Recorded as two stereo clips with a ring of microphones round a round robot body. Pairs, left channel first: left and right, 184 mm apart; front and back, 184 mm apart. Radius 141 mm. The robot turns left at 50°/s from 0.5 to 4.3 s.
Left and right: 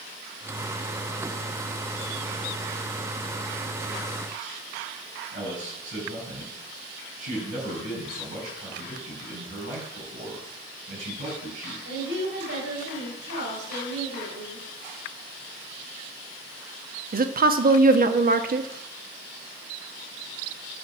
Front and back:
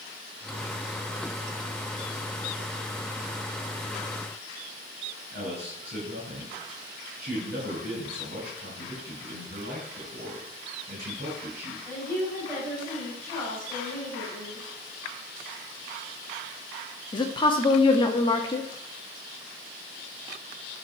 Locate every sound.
5.3 s a man speaking: 125° right, 5 m
11.8 s a woman speaking: 90° right, 6 m
17.1 s a woman speaking: 65° right, 1.0 m